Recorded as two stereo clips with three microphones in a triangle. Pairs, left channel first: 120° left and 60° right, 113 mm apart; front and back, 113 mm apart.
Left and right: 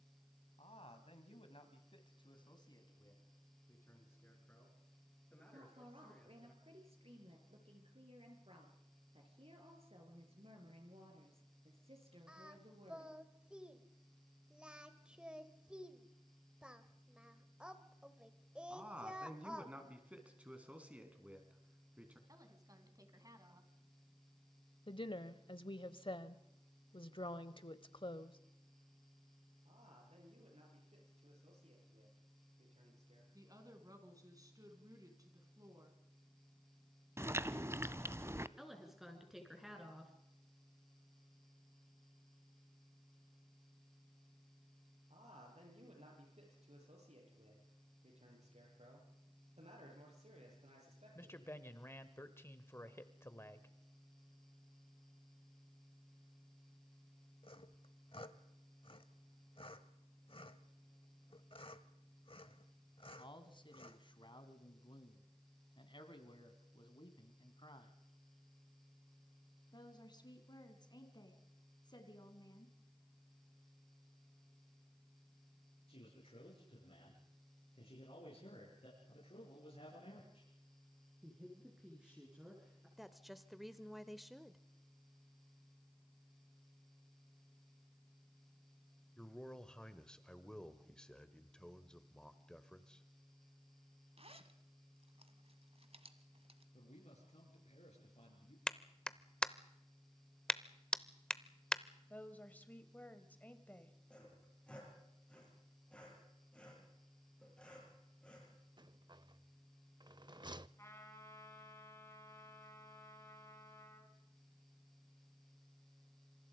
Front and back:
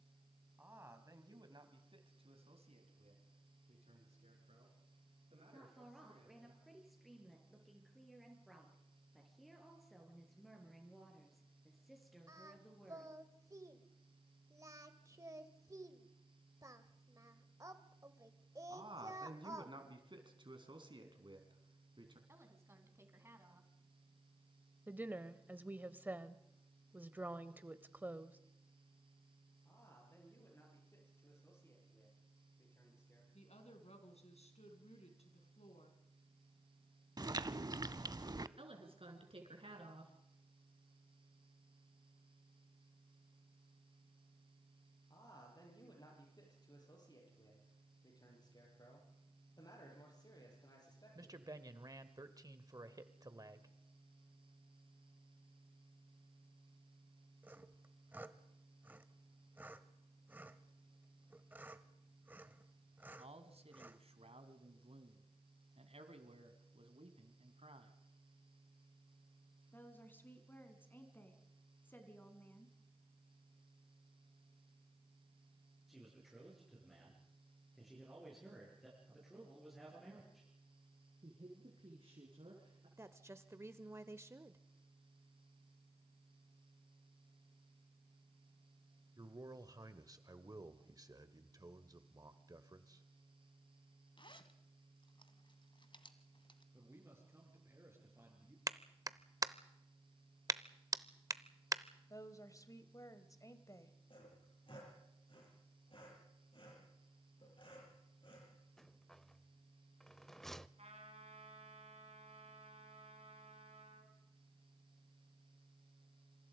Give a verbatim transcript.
Ah, then you would not be fit to associate with, returned the Scarecrow. The matter Not is rather far off ran a serious. pretty streamlet looking clear and bright, but here also in its murmuring waters the sister heard the word. Appelsin, laat je zien. Pas maar op of ik eet Ah, je then you would op. not be fit to associate with, returned. Ella has gone to take her hat off. The dinner, as we have said, was drawing to its close. Ah, then you would not be fit to associate with, returned the Scarecrow. The other Ruggleses stood rooted to the floor. Ella has gone to take her hat off. Ah, then you would not be fit to associate with, returned the Scarecrow. The matter is more serious than I suspected. Mister Benyon ran thirteen for a hit to leg. All the city was shrouded in gloom, and everywhere was weeping and crying. Those are sweet words, ain't they? Said the old man. She was betrothed to the man, and she had always heard that a betrothal was half a marriage. He hid the pea shooter. That's just the reason why they should. Your Royal Highness, I will, he said in tones of mock deference. But we must come to Paris to find you. Those are sweet words, ain't they?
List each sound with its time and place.
0.6 s a man speaking: 110° left, 3 m; by 6.5 s 160° right, 7.5 m
5.5 s a woman speaking: 90° right, 5.5 m
12.3 s singing: 135° right, 1.6 m
18.7 s a man speaking: 135° right, 3.5 m
22.3 s a woman speaking: 115° right, 3 m
24.9 s a woman speaking: 110° left, 1.2 m
29.6 s a man speaking: 65° right, 10 m
33.3 s a woman speaking: 5° right, 4.5 m
37.2 s chewing: 125° right, 0.6 m
38.6 s a woman speaking: 145° right, 4.5 m
45.1 s a man speaking: 50° right, 9.5 m
51.1 s a man speaking: 170° left, 1.6 m
57.4 s sawing: 110° left, 1.1 m
63.2 s a man speaking: 160° left, 2.5 m
69.7 s a woman speaking: 70° left, 3 m
75.9 s a man speaking: 90° left, 7 m
81.2 s a woman speaking: 140° right, 4.5 m
83.0 s a woman speaking: 145° right, 0.9 m
89.2 s a man speaking: 160° right, 1.5 m
94.2 s a zipper: 40° right, 1.4 m
96.7 s a man speaking: 115° left, 6.5 m
98.7 s a clap: 165° right, 0.7 m
102.1 s a woman speaking: 50° left, 1.8 m
104.1 s sawing: 40° left, 8.5 m
108.8 s a rattle: 85° right, 0.5 m
110.8 s a trumpet: 175° right, 3 m